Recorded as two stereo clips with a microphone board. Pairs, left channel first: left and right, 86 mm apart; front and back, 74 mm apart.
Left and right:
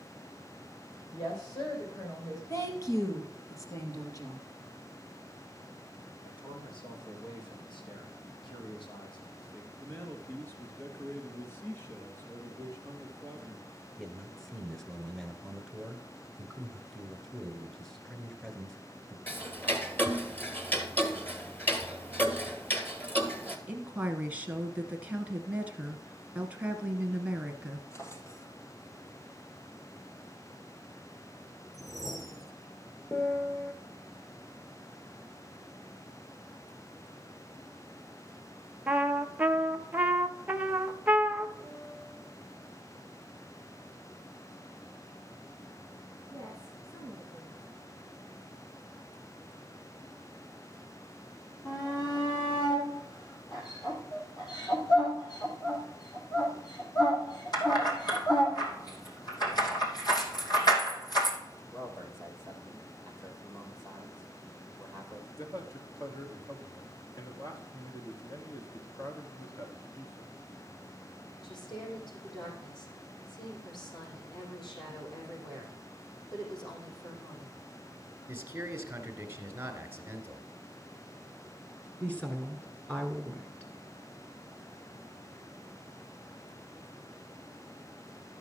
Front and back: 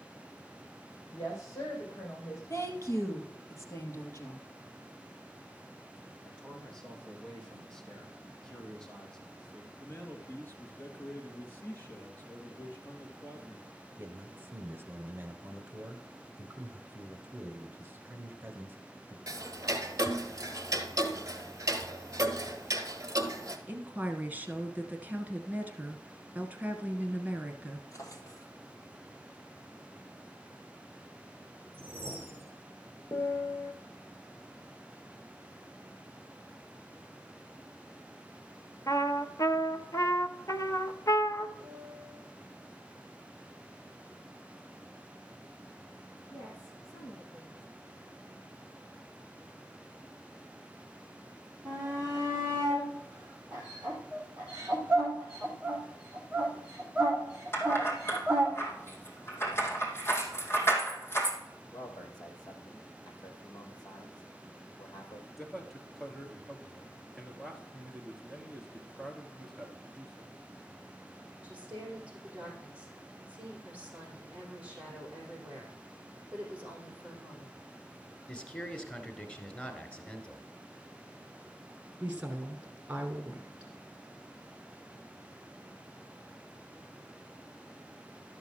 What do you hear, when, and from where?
1.1 s a woman speaking: 50° left, 7.5 m
2.5 s a woman speaking: 45° left, 2.5 m
6.2 s a man speaking: 80° left, 3.5 m
9.8 s a man speaking: 45° left, 2 m
14.0 s a man speaking: 170° left, 1.3 m
19.3 s ticking: 150° left, 1.4 m
23.7 s a woman speaking: 140° right, 1.3 m
27.9 s a drawer: 35° left, 1.8 m
31.7 s a whoosh: 125° left, 2.5 m
33.1 s a piano: 30° left, 0.6 m
38.9 s a trumpet: 20° right, 0.8 m
41.6 s a piano: 115° left, 4 m
46.3 s a woman speaking: 35° left, 4.5 m
51.6 s a shout: 115° left, 3.5 m
57.5 s keys jangling: 55° left, 2.5 m
61.7 s a man speaking: 30° left, 3 m
65.4 s a man speaking: 90° left, 1.8 m
71.4 s a woman speaking: 110° left, 5.5 m
78.3 s a man speaking: 55° right, 1.8 m
82.0 s a woman speaking: 135° left, 1.4 m